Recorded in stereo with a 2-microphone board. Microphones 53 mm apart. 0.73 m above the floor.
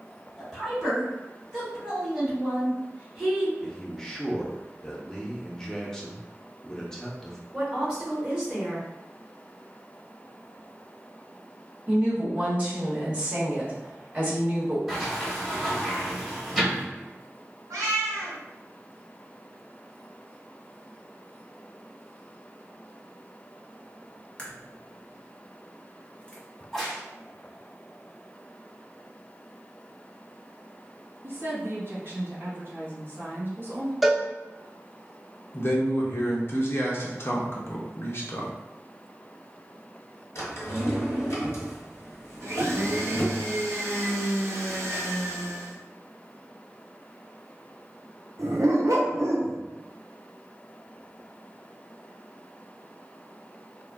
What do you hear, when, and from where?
0.4 s a woman speaking: 10° right (ahead or behind), 1.6 m
3.6 s a man speaking: 10° left (ahead or behind), 0.6 m
7.5 s a woman speaking: 10° right (ahead or behind), 0.9 m
11.9 s a woman speaking: 30° right (ahead or behind), 1.1 m
14.9 s a sliding door: 5° right (ahead or behind), 1.1 m
17.7 s a cat meowing: 80° right, 1.0 m
24.4 s a crack: 20° left (ahead or behind), 0.7 m
26.6 s a crack: 5° left (ahead or behind), 0.9 m
31.2 s a woman speaking: 45° right (ahead or behind), 1.0 m
34.0 s a cowbell: 5° right (ahead or behind), 0.5 m
35.5 s a man speaking: 45° left (ahead or behind), 0.7 m
40.4 s a drawer: 60° left (ahead or behind), 1.2 m
42.4 s a blender: 60° right (ahead or behind), 0.8 m
48.4 s a dog barking: 80° right, 0.6 m